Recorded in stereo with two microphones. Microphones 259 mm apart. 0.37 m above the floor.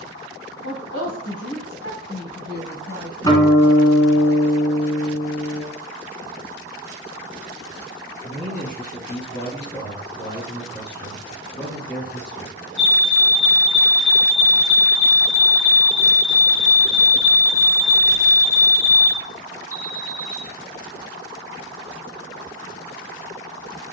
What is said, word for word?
What else did you expect me to do? Replied the main interest of these bodies of art lies in the question, what is their history?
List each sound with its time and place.
0.6 s a woman speaking: 60° left (ahead or behind), 2 m
3.2 s a guitar: 15° left (ahead or behind), 2.0 m
8.2 s a man speaking: 45° left (ahead or behind), 2 m
12.8 s a fire alarm: 15° left (ahead or behind), 2 m
19.7 s an alarm: 30° left (ahead or behind), 2.5 m